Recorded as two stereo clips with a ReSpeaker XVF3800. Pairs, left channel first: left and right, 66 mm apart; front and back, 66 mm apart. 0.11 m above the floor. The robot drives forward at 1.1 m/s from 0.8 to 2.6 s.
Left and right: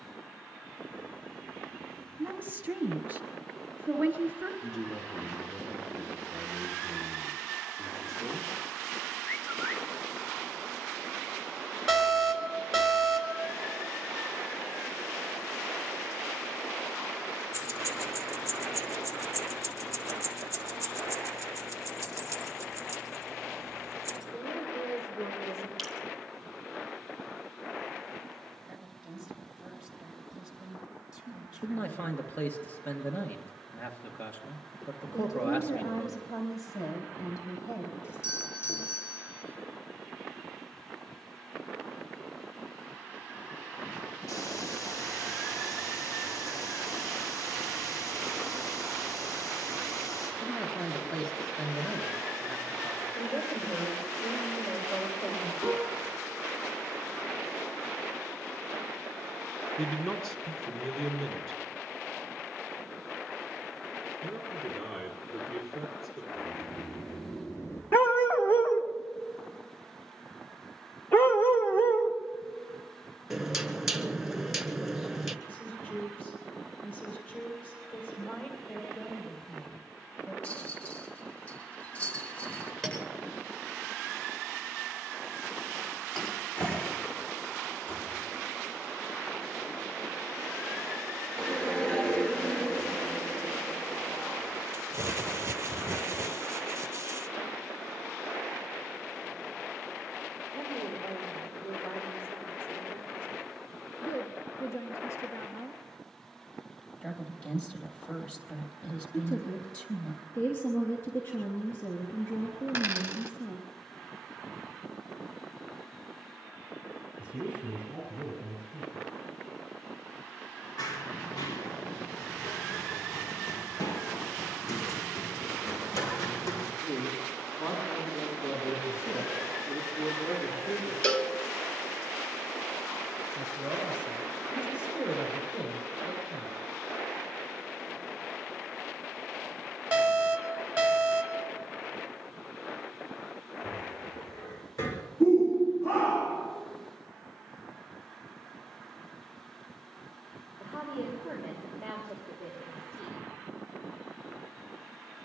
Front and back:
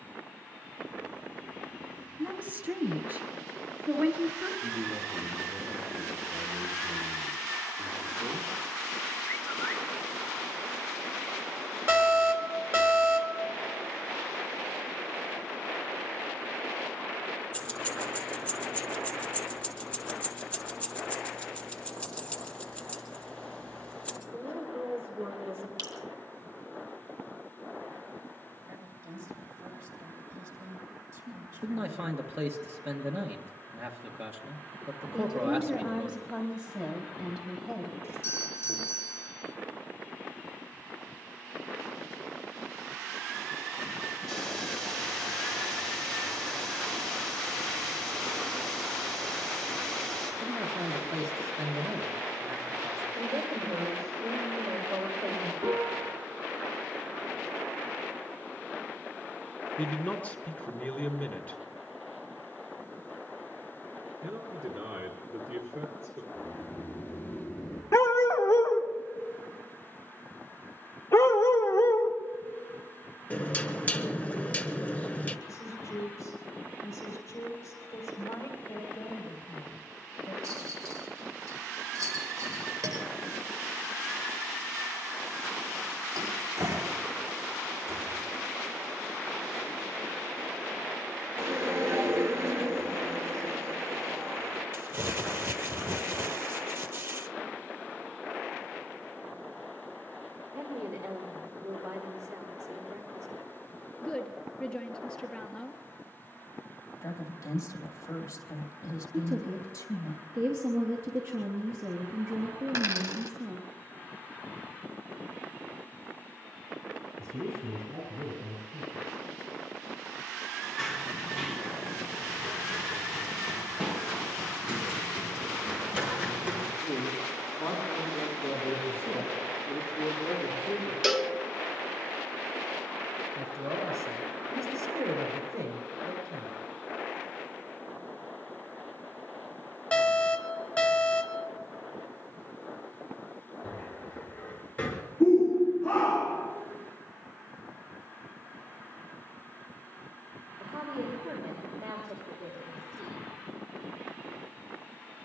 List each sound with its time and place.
2.2 s a woman speaking: 115° right, 1.3 m; by 4.5 s 135° right, 1.5 m
4.6 s a man speaking: 175° left, 2.5 m
9.3 s a bird: 35° left, 0.9 m
11.9 s an alarm: 175° right, 1.9 m
17.5 s keys jangling: 70° left, 2 m
24.3 s a woman speaking: 125° left, 5.5 m
25.8 s dripping: 175° left, 2.5 m
28.7 s a woman speaking: 165° right, 2.5 m
31.6 s a man speaking: 140° left, 2.0 m
35.1 s a woman speaking: 105° left, 5.5 m
38.0 s a doorbell: 50° left, 7.5 m
44.3 s a hiss: 85° left, 5 m
50.4 s a man speaking: 165° left, 1.9 m
53.1 s a woman speaking: 150° left, 6 m
55.6 s a piano: 160° right, 3.5 m
59.8 s a man speaking: 15° left, 1.4 m
64.2 s a man speaking: 175° right, 1.7 m
66.3 s a sliding door: 60° left, 3 m
67.9 s a dog barking: 35° left, 2.0 m
73.3 s knocking: 10° right, 1.2 m
75.5 s a woman speaking: 30° left, 7 m
80.4 s a rattle: 155° left, 3 m
82.8 s a clink: straight behind, 8.5 m
86.2 s a cupboard door: 160° left, 6 m
91.4 s a whoosh: 160° left, 0.9 m
94.7 s crumpling: 130° right, 0.7 m
100.5 s a woman speaking: 150° left, 5 m
104.0 s a woman speaking: 70° left, 1.7 m
107.0 s a woman speaking: 20° left, 3 m
109.1 s a woman speaking: 140° left, 3.5 m
112.7 s a dropped coin: 150° right, 1.5 m
117.2 s a man speaking: 165° right, 5 m
120.8 s running footsteps: 90° left, 2.5 m; by 126.7 s 110° left, 5.5 m
126.8 s a man speaking: 60° left, 9 m
131.0 s a cowbell: 110° left, 1.1 m
133.3 s a man speaking: 160° right, 5.5 m
139.9 s an alarm: 45° right, 1.2 m
143.6 s a cupboard door: 65° left, 3 m
145.2 s a shout: 60° left, 3.5 m
150.6 s a woman speaking: 160° left, 5 m